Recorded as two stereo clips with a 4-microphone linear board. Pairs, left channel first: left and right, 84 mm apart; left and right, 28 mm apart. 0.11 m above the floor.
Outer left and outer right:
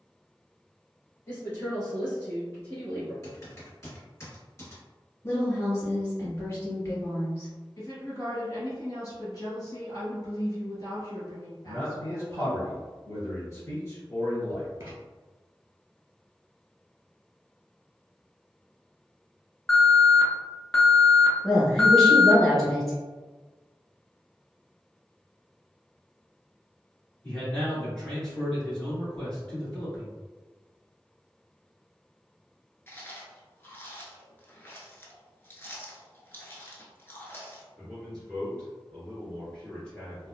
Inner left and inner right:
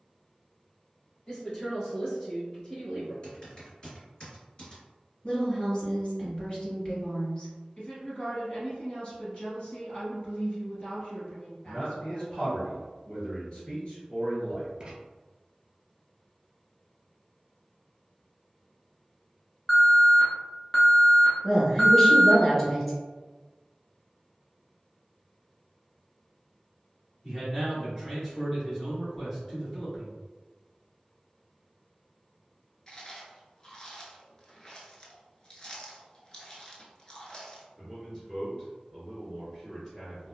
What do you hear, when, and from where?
1.3 s a woman speaking: 30° left (ahead or behind), 1.7 m; by 3.1 s 25° left (ahead or behind), 1.2 m
3.2 s typing on a keyboard: 30° left (ahead or behind), 2.0 m
5.2 s a woman speaking: 25° left (ahead or behind), 1.9 m
7.8 s a woman speaking: 45° left (ahead or behind), 1.5 m
11.7 s a man speaking: 35° left (ahead or behind), 1.7 m
14.8 s writing: 30° right (ahead or behind), 1.0 m
19.7 s an alarm: 10° left (ahead or behind), 0.8 m
21.4 s a woman speaking: 5° left (ahead or behind), 1.3 m
27.2 s a man speaking: 10° left (ahead or behind), 1.5 m
32.9 s chewing: 25° left (ahead or behind), 0.6 m
37.8 s a man speaking: 10° left (ahead or behind), 1.7 m